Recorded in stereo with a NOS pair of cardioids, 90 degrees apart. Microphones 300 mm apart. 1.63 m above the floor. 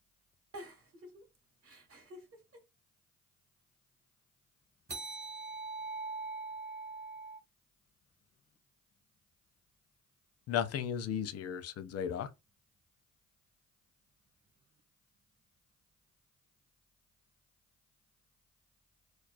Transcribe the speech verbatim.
Nothing is easier, said Zadok.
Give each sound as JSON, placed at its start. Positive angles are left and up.
{"t": 0.5, "sound": "a giggle", "azimuth_deg": -45, "distance_m": 1.0}
{"t": 4.9, "sound": "a bell", "azimuth_deg": -35, "distance_m": 1.1}
{"t": 10.5, "sound": "a man speaking", "azimuth_deg": 55, "distance_m": 0.5}